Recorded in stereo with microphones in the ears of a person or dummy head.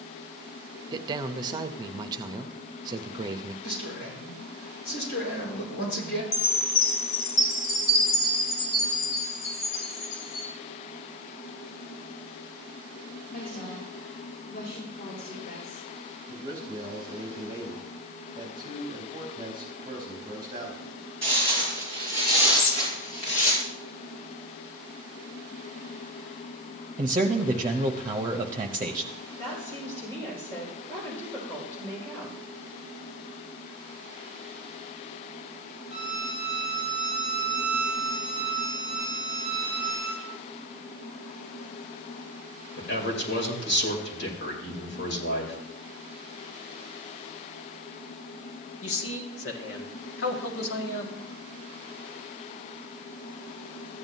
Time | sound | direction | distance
0.9 | a man speaking | 25° right (ahead or behind) | 0.7 m
3.6 | a man speaking | 65° left (ahead or behind) | 4.5 m
6.3 | a chime | 80° left | 3 m
13.3 | a woman speaking | 50° left (ahead or behind) | 2.5 m
16.3 | a man speaking | 20° right (ahead or behind) | 4 m
21.2 | footsteps | 10° left (ahead or behind) | 2.5 m
22.6 | a bird | 35° left (ahead or behind) | 0.9 m
27.0 | a man speaking | 25° right (ahead or behind) | 0.8 m
29.4 | a woman speaking | 15° left (ahead or behind) | 5.5 m
35.9 | a violin | 5° right (ahead or behind) | 2 m
42.8 | a man speaking | 70° left (ahead or behind) | 3 m
48.8 | a man speaking | 80° left | 1.7 m